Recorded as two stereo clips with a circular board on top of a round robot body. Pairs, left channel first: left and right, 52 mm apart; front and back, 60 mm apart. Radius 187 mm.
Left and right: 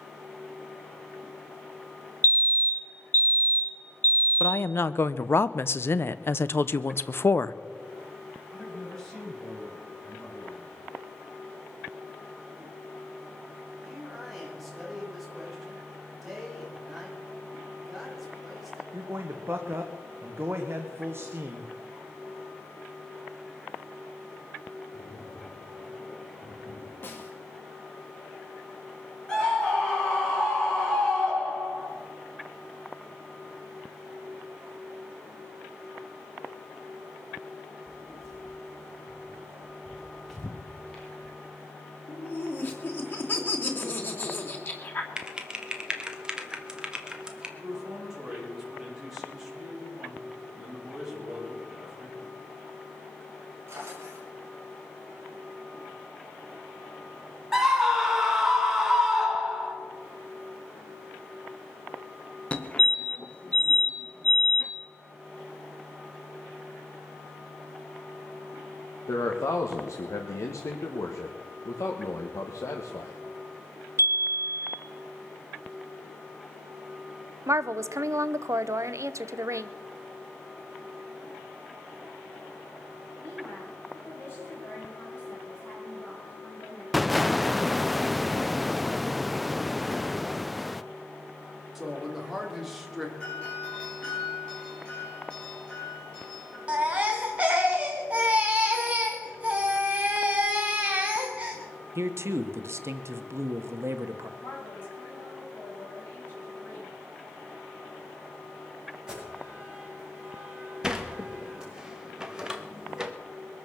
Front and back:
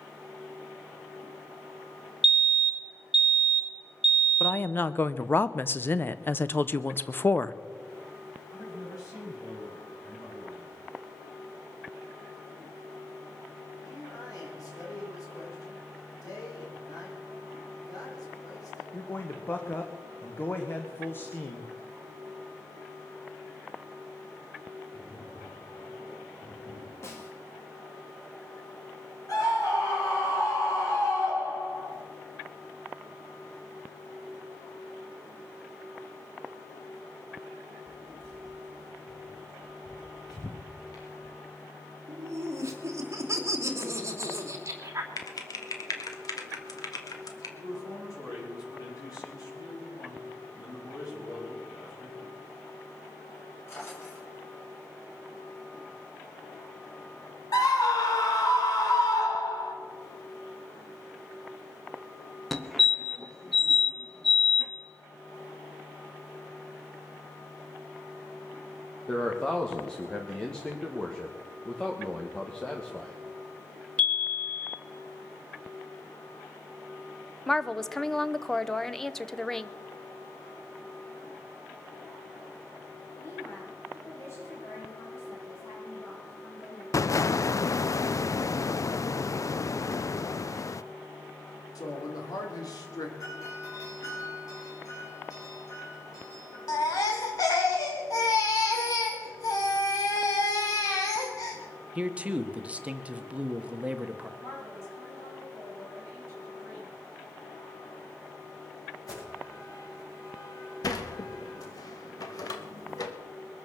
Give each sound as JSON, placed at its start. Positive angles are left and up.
{"t": 2.2, "sound": "a fire alarm", "azimuth_deg": 100, "distance_m": 1.9}
{"t": 4.4, "sound": "a woman speaking", "azimuth_deg": 50, "distance_m": 0.7}
{"t": 8.5, "sound": "a man speaking", "azimuth_deg": 15, "distance_m": 9.5}
{"t": 13.8, "sound": "a man speaking", "azimuth_deg": 0, "distance_m": 5.0}
{"t": 18.9, "sound": "a man speaking", "azimuth_deg": -50, "distance_m": 1.4}
{"t": 24.9, "sound": "tapping", "azimuth_deg": 25, "distance_m": 8.0}
{"t": 27.0, "sound": "a snare drum", "azimuth_deg": 45, "distance_m": 2.5}
{"t": 29.3, "sound": "a scream", "azimuth_deg": 15, "distance_m": 7.0}
{"t": 37.9, "sound": "footsteps", "azimuth_deg": -90, "distance_m": 1.6}
{"t": 42.1, "sound": "laughter", "azimuth_deg": 140, "distance_m": 2.5}
{"t": 45.2, "sound": "typing on a keyboard", "azimuth_deg": -15, "distance_m": 1.5}
{"t": 47.6, "sound": "a man speaking", "azimuth_deg": -5, "distance_m": 8.0}
{"t": 53.7, "sound": "a drawer", "azimuth_deg": -50, "distance_m": 4.0}
{"t": 57.5, "sound": "a scream", "azimuth_deg": -10, "distance_m": 3.0}
{"t": 62.5, "sound": "a fire alarm", "azimuth_deg": 85, "distance_m": 1.5}
{"t": 69.1, "sound": "a man speaking", "azimuth_deg": 75, "distance_m": 1.6}
{"t": 74.0, "sound": "a chime", "azimuth_deg": -70, "distance_m": 1.6}
{"t": 77.5, "sound": "a woman speaking", "azimuth_deg": -85, "distance_m": 0.8}
{"t": 83.2, "sound": "a woman speaking", "azimuth_deg": 40, "distance_m": 8.5}
{"t": 86.9, "sound": "an explosion", "azimuth_deg": 0, "distance_m": 0.5}
{"t": 91.8, "sound": "a man speaking", "azimuth_deg": -5, "distance_m": 3.0}
{"t": 93.2, "sound": "a doorbell", "azimuth_deg": 20, "distance_m": 7.5}
{"t": 96.7, "sound": "a baby crying", "azimuth_deg": -25, "distance_m": 1.2}
{"t": 102.0, "sound": "a man speaking", "azimuth_deg": -115, "distance_m": 1.2}
{"t": 104.4, "sound": "a woman speaking", "azimuth_deg": 40, "distance_m": 7.5}
{"t": 109.1, "sound": "an alarm", "azimuth_deg": -10, "distance_m": 7.0}
{"t": 110.8, "sound": "a sliding door", "azimuth_deg": -15, "distance_m": 1.3}